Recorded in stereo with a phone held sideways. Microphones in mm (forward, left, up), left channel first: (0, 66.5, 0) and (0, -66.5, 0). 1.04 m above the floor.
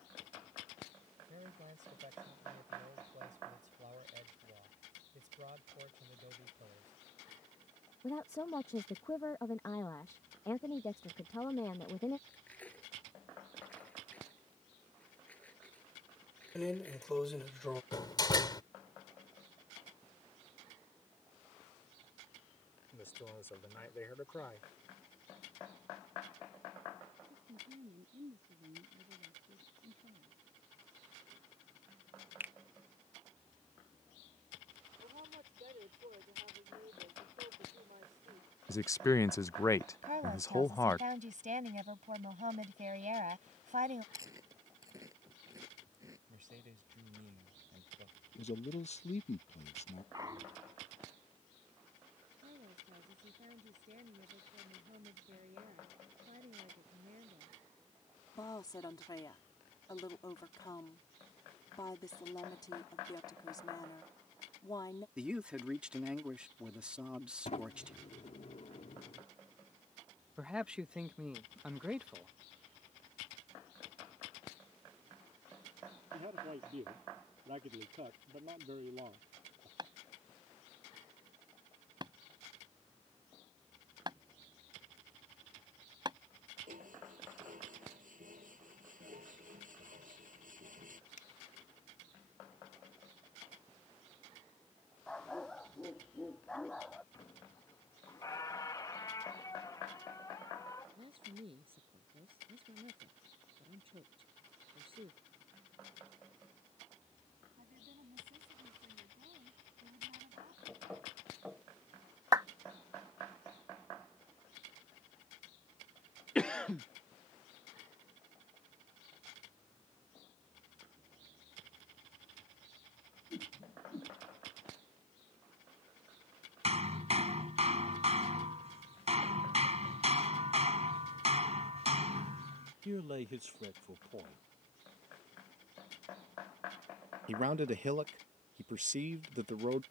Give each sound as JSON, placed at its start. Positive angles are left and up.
{"t": 1.3, "sound": "a man speaking", "side_deg": -70}
{"t": 8.0, "sound": "a woman speaking", "side_deg": 25}
{"t": 12.3, "sound": "cutlery clinking", "side_deg": 10}
{"t": 16.6, "sound": "a drawer", "side_deg": 5}
{"t": 17.9, "sound": "a door slam", "side_deg": 30}
{"t": 22.9, "sound": "a man speaking", "side_deg": 15}
{"t": 27.3, "sound": "a woman speaking", "side_deg": -55}
{"t": 32.4, "sound": "a finger snap", "side_deg": -15}
{"t": 35.0, "sound": "a woman speaking", "side_deg": -80}
{"t": 38.7, "sound": "a man speaking", "side_deg": 25}
{"t": 40.0, "sound": "a woman speaking", "side_deg": -70}
{"t": 44.1, "sound": "chewing", "side_deg": -25}
{"t": 46.3, "sound": "a man speaking", "side_deg": -80}
{"t": 48.4, "sound": "a man speaking", "side_deg": 55}
{"t": 50.1, "sound": "a clunk", "side_deg": -25}
{"t": 52.4, "sound": "a woman speaking", "side_deg": -60}
{"t": 58.4, "sound": "a woman speaking", "side_deg": 30}
{"t": 65.2, "sound": "a man speaking", "side_deg": -5}
{"t": 67.5, "sound": "a sliding door", "side_deg": 60}
{"t": 70.4, "sound": "a man speaking", "side_deg": -5}
{"t": 76.1, "sound": "a man speaking", "side_deg": -60}
{"t": 79.8, "sound": "a clap", "side_deg": -35}
{"t": 86.7, "sound": "dishes clattering", "side_deg": -85}
{"t": 91.2, "sound": "a finger snap", "side_deg": 65}
{"t": 95.1, "sound": "a dog barking", "side_deg": 5}
{"t": 97.1, "sound": "a squeak", "side_deg": 25}
{"t": 101.0, "sound": "a woman speaking", "side_deg": -45}
{"t": 107.6, "sound": "a woman speaking", "side_deg": -85}
{"t": 110.7, "sound": "knocking", "side_deg": 0}
{"t": 112.3, "sound": "a clap", "side_deg": -25}
{"t": 116.3, "sound": "a cough", "side_deg": 10}
{"t": 123.3, "sound": "a whoosh", "side_deg": 30}
{"t": 126.6, "sound": "hammering", "side_deg": -50}
{"t": 132.8, "sound": "a man speaking", "side_deg": -60}
{"t": 137.3, "sound": "a man speaking", "side_deg": -70}